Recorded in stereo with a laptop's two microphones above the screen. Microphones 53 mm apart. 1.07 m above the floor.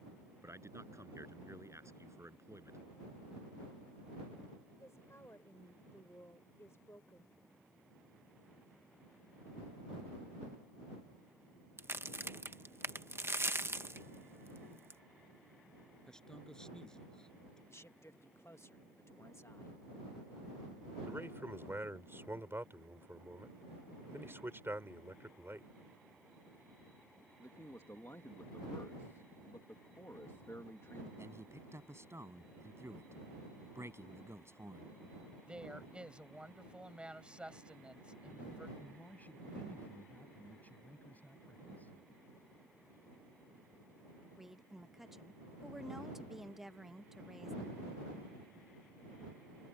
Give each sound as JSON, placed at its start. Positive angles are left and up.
{"t": 0.4, "sound": "a man speaking", "side_deg": -75}
{"t": 4.8, "sound": "a woman speaking", "side_deg": 60}
{"t": 11.8, "sound": "a crack", "side_deg": -50}
{"t": 16.1, "sound": "a man speaking", "side_deg": 10}
{"t": 17.7, "sound": "a man speaking", "side_deg": 60}
{"t": 21.1, "sound": "a man speaking", "side_deg": -45}
{"t": 27.4, "sound": "a man speaking", "side_deg": 65}
{"t": 31.2, "sound": "a man speaking", "side_deg": -65}
{"t": 35.5, "sound": "a woman speaking", "side_deg": -15}
{"t": 38.8, "sound": "a man speaking", "side_deg": 35}
{"t": 44.4, "sound": "a woman speaking", "side_deg": -10}